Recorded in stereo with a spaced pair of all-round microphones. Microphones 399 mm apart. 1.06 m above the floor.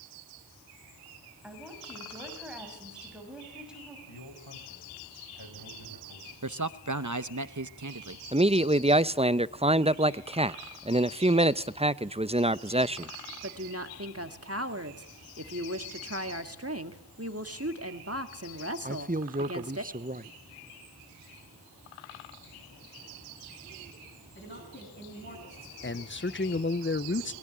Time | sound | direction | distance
1.4 | a woman speaking | centre (ahead or behind) | 6.5 m
4.1 | a man speaking | 80° left | 5 m
6.4 | a man speaking | 45° right (ahead or behind) | 0.9 m
8.3 | a man speaking | 15° right (ahead or behind) | 0.6 m
13.4 | a woman speaking | 35° right (ahead or behind) | 1.8 m
18.8 | a man speaking | 20° right (ahead or behind) | 0.7 m
24.4 | a woman speaking | 30° left (ahead or behind) | 8.5 m
25.8 | a man speaking | 30° left (ahead or behind) | 0.7 m